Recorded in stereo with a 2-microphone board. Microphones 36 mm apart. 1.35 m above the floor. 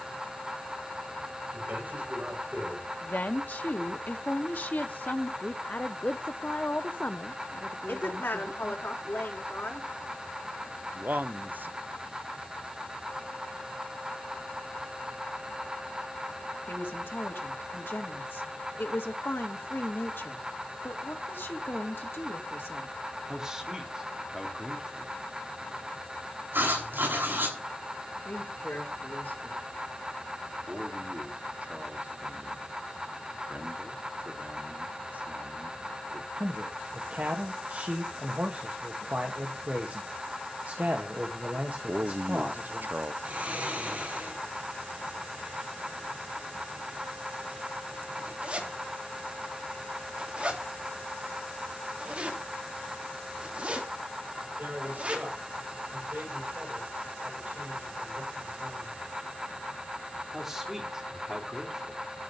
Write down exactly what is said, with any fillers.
Then, too, if only she had some fruit had a good supply all the summer. Isn't Madame Holocaust laying us on? Wands. He was intelligent and generous. It was a fine, free nature. But what was she going to do with herself? How sweet, how grateful. Be characteristic. Four wheels, Charles Payne. Brenda, Savannah, Salmon. Hundreds of cattle, sheep, and horses were quietly grazing, scattered over the landscape. Four wheels, Charles Payne. Jerry looked up, and baby Heather had the chance to look behind. How sweet and how grateful.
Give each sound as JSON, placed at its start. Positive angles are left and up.
{"t": 1.5, "sound": "a man speaking", "side_deg": -55, "distance_m": 7.0}
{"t": 3.0, "sound": "a woman speaking", "side_deg": 55, "distance_m": 1.2}
{"t": 5.4, "sound": "a woman speaking", "side_deg": 45, "distance_m": 0.7}
{"t": 7.9, "sound": "a woman speaking", "side_deg": 85, "distance_m": 4.5}
{"t": 10.9, "sound": "a man speaking", "side_deg": -55, "distance_m": 0.8}
{"t": 16.7, "sound": "a woman speaking", "side_deg": 85, "distance_m": 2.0}
{"t": 23.3, "sound": "a man speaking", "side_deg": -15, "distance_m": 3.0}
{"t": 26.5, "sound": "writing", "side_deg": -70, "distance_m": 7.0}
{"t": 28.2, "sound": "a man speaking", "side_deg": 75, "distance_m": 4.5}
{"t": 30.7, "sound": "a man speaking", "side_deg": -45, "distance_m": 2.5}
{"t": 36.4, "sound": "a man speaking", "side_deg": -50, "distance_m": 2.0}
{"t": 41.9, "sound": "a man speaking", "side_deg": -55, "distance_m": 0.6}
{"t": 43.2, "sound": "snoring", "side_deg": -45, "distance_m": 4.0}
{"t": 48.4, "sound": "a zipper", "side_deg": -35, "distance_m": 3.0}
{"t": 54.6, "sound": "a man speaking", "side_deg": -60, "distance_m": 7.5}
{"t": 60.3, "sound": "a man speaking", "side_deg": -10, "distance_m": 3.5}